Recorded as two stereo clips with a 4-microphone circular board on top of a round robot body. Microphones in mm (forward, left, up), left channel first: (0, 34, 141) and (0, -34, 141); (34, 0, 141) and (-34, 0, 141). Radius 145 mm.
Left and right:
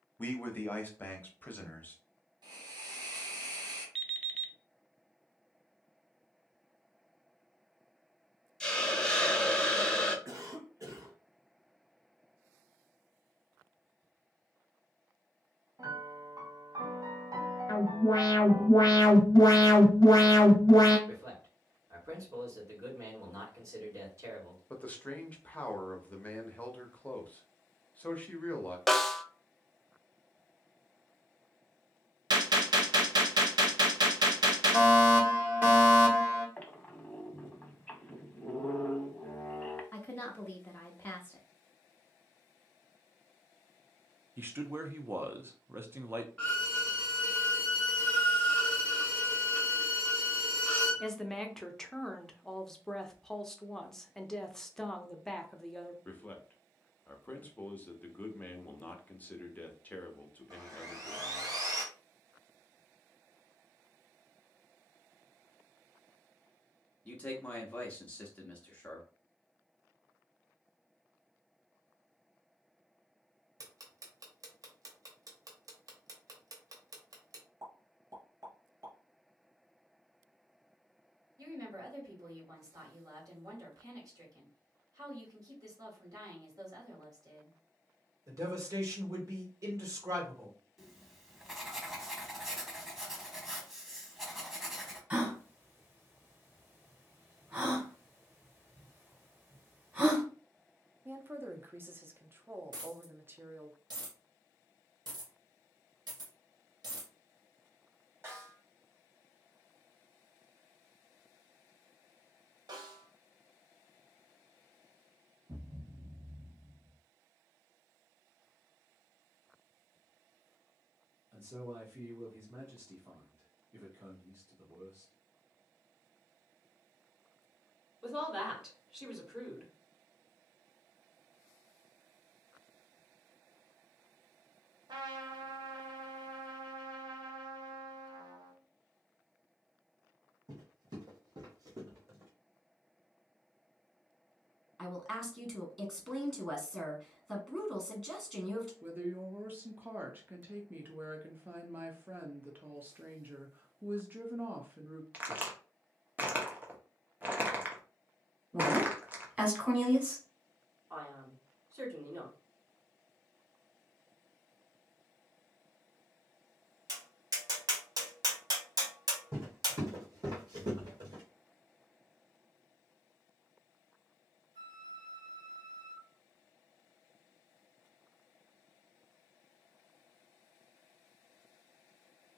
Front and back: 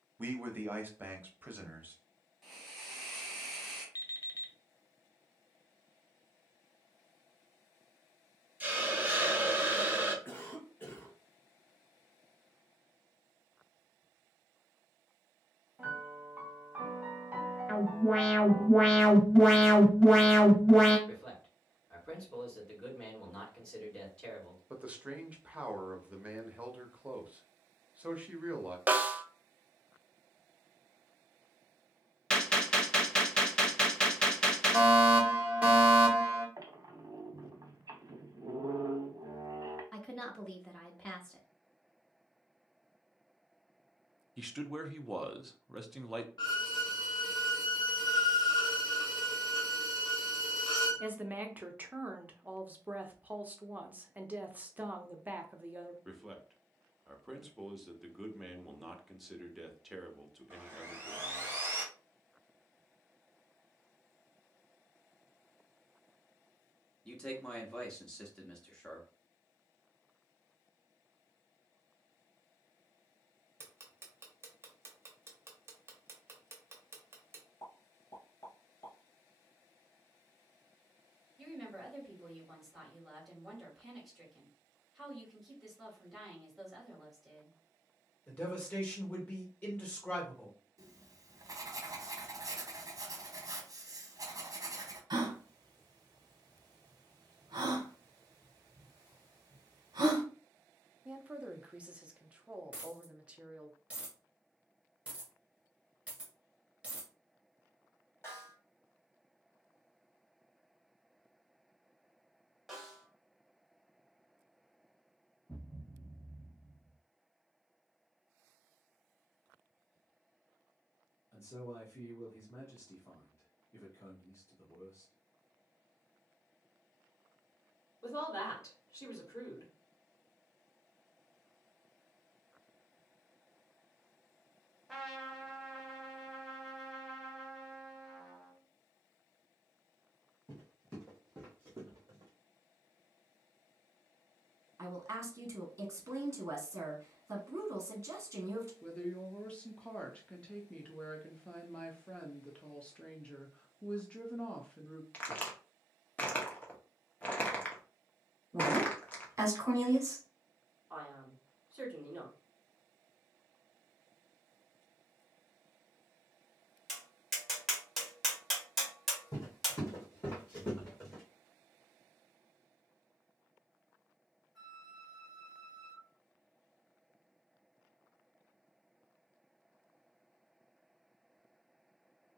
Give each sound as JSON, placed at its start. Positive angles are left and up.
{"t": 0.2, "sound": "a man speaking", "azimuth_deg": 135, "distance_m": 0.9}
{"t": 2.4, "sound": "a hiss", "azimuth_deg": -85, "distance_m": 1.2}
{"t": 4.0, "sound": "an alarm clock", "azimuth_deg": 15, "distance_m": 0.7}
{"t": 8.6, "sound": "a hiss", "azimuth_deg": 150, "distance_m": 1.0}
{"t": 10.2, "sound": "a cough", "azimuth_deg": -55, "distance_m": 1.8}
{"t": 15.8, "sound": "a piano", "azimuth_deg": -115, "distance_m": 0.9}
{"t": 17.7, "sound": "an alarm", "azimuth_deg": 80, "distance_m": 1.0}
{"t": 21.1, "sound": "a man speaking", "azimuth_deg": -70, "distance_m": 2.0}
{"t": 24.7, "sound": "a man speaking", "azimuth_deg": 130, "distance_m": 0.9}
{"t": 28.9, "sound": "a snare drum", "azimuth_deg": 165, "distance_m": 0.6}
{"t": 32.3, "sound": "a gunshot", "azimuth_deg": -75, "distance_m": 0.7}
{"t": 34.7, "sound": "a fire alarm", "azimuth_deg": -125, "distance_m": 2.0}
{"t": 36.6, "sound": "a squeak", "azimuth_deg": 160, "distance_m": 0.8}
{"t": 39.9, "sound": "a woman speaking", "azimuth_deg": 70, "distance_m": 0.8}
{"t": 44.4, "sound": "a man speaking", "azimuth_deg": -95, "distance_m": 0.8}
{"t": 46.4, "sound": "a violin", "azimuth_deg": 15, "distance_m": 0.6}
{"t": 51.0, "sound": "a woman speaking", "azimuth_deg": 165, "distance_m": 0.8}
{"t": 56.0, "sound": "a man speaking", "azimuth_deg": 95, "distance_m": 0.9}
{"t": 60.5, "sound": "sawing", "azimuth_deg": -120, "distance_m": 1.2}
{"t": 67.0, "sound": "a man speaking", "azimuth_deg": 60, "distance_m": 1.0}
{"t": 73.6, "sound": "ticking", "azimuth_deg": -125, "distance_m": 0.7}
{"t": 77.6, "sound": "a pop", "azimuth_deg": -45, "distance_m": 0.8}
{"t": 81.4, "sound": "a woman speaking", "azimuth_deg": -90, "distance_m": 2.0}
{"t": 88.3, "sound": "a man speaking", "azimuth_deg": -65, "distance_m": 1.8}
{"t": 90.8, "sound": "writing", "azimuth_deg": -175, "distance_m": 1.1}
{"t": 95.1, "sound": "a gasp", "azimuth_deg": -155, "distance_m": 1.4}
{"t": 101.0, "sound": "a woman speaking", "azimuth_deg": -120, "distance_m": 0.9}
{"t": 102.7, "sound": "a dropped coin", "azimuth_deg": -105, "distance_m": 1.5}
{"t": 108.2, "sound": "a snare drum", "azimuth_deg": -45, "distance_m": 1.9}
{"t": 112.7, "sound": "a snare drum", "azimuth_deg": -90, "distance_m": 1.2}
{"t": 115.5, "sound": "a thud", "azimuth_deg": -60, "distance_m": 1.7}
{"t": 121.3, "sound": "a man speaking", "azimuth_deg": -40, "distance_m": 1.2}
{"t": 128.0, "sound": "a woman speaking", "azimuth_deg": -10, "distance_m": 2.0}
{"t": 134.9, "sound": "a trumpet", "azimuth_deg": -90, "distance_m": 0.8}
{"t": 140.5, "sound": "footsteps", "azimuth_deg": -60, "distance_m": 1.4}
{"t": 144.8, "sound": "a woman speaking", "azimuth_deg": -175, "distance_m": 1.4}
{"t": 148.8, "sound": "a woman speaking", "azimuth_deg": -60, "distance_m": 0.8}
{"t": 155.1, "sound": "a crack", "azimuth_deg": -50, "distance_m": 1.1}
{"t": 158.5, "sound": "a woman speaking", "azimuth_deg": -155, "distance_m": 1.7}
{"t": 160.9, "sound": "a man speaking", "azimuth_deg": -120, "distance_m": 1.7}
{"t": 166.9, "sound": "tapping", "azimuth_deg": -90, "distance_m": 1.9}
{"t": 169.3, "sound": "footsteps", "azimuth_deg": -30, "distance_m": 1.6}
{"t": 174.6, "sound": "a flute", "azimuth_deg": -80, "distance_m": 2.5}